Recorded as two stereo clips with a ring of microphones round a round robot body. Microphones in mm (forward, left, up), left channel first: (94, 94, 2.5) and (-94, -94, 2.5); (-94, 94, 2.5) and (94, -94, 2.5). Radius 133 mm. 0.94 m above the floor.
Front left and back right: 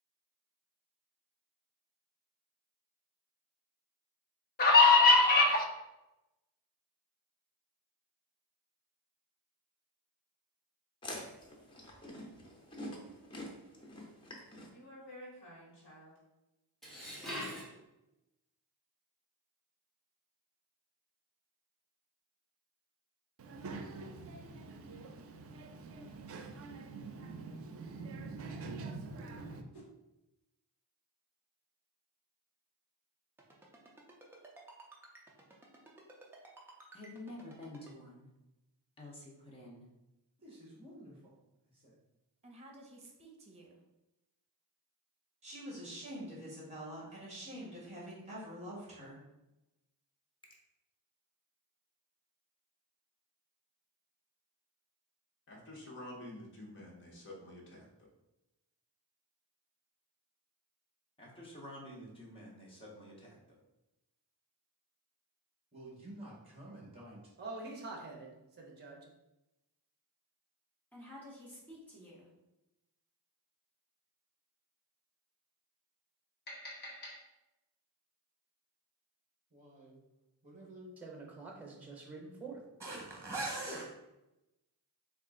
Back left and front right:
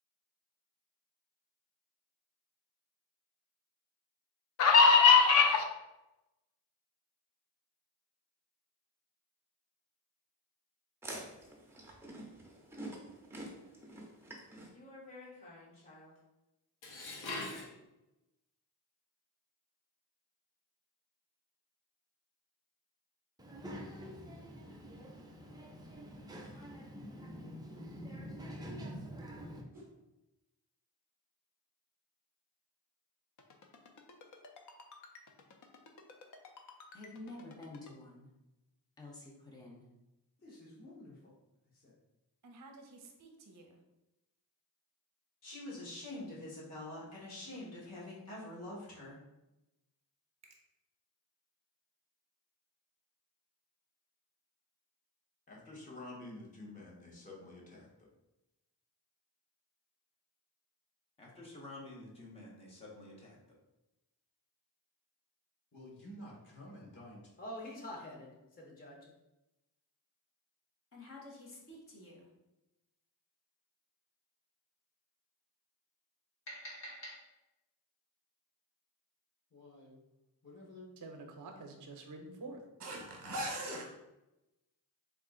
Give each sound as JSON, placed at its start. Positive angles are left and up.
{"t": 4.6, "sound": "a scream", "azimuth_deg": 100, "distance_m": 0.6}
{"t": 11.0, "sound": "chewing", "azimuth_deg": 15, "distance_m": 0.6}
{"t": 14.7, "sound": "a woman speaking", "azimuth_deg": 70, "distance_m": 1.3}
{"t": 16.8, "sound": "dishes clattering", "azimuth_deg": 135, "distance_m": 0.9}
{"t": 23.4, "sound": "a child speaking", "azimuth_deg": -120, "distance_m": 0.5}
{"t": 29.7, "sound": "a whoosh", "azimuth_deg": 35, "distance_m": 0.8}
{"t": 33.4, "sound": "a ringtone", "azimuth_deg": 145, "distance_m": 0.5}
{"t": 36.9, "sound": "a woman speaking", "azimuth_deg": 80, "distance_m": 0.7}
{"t": 40.4, "sound": "a man speaking", "azimuth_deg": 165, "distance_m": 0.9}
{"t": 42.4, "sound": "a woman speaking", "azimuth_deg": -70, "distance_m": 0.7}
{"t": 45.4, "sound": "a woman speaking", "azimuth_deg": 160, "distance_m": 1.6}
{"t": 50.4, "sound": "a finger snap", "azimuth_deg": -10, "distance_m": 0.5}
{"t": 55.5, "sound": "a man speaking", "azimuth_deg": 80, "distance_m": 0.9}
{"t": 61.2, "sound": "a man speaking", "azimuth_deg": 95, "distance_m": 0.8}
{"t": 65.7, "sound": "a man speaking", "azimuth_deg": 165, "distance_m": 1.2}
{"t": 67.4, "sound": "a man speaking", "azimuth_deg": -175, "distance_m": 0.8}
{"t": 70.9, "sound": "a woman speaking", "azimuth_deg": 125, "distance_m": 1.0}
{"t": 76.5, "sound": "tapping", "azimuth_deg": 100, "distance_m": 1.2}
{"t": 79.5, "sound": "a man speaking", "azimuth_deg": 170, "distance_m": 1.2}
{"t": 81.0, "sound": "a man speaking", "azimuth_deg": -50, "distance_m": 0.6}
{"t": 82.8, "sound": "a zipper", "azimuth_deg": -55, "distance_m": 0.8}